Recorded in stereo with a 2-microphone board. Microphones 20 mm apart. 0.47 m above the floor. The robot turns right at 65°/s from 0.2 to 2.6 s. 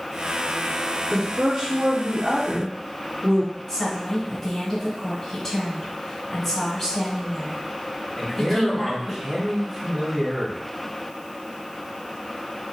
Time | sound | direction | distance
1.1 | a woman speaking | 20° right (ahead or behind) | 1.1 m
3.7 | a woman speaking | 25° left (ahead or behind) | 2.5 m
8.2 | a man speaking | 30° right (ahead or behind) | 1.9 m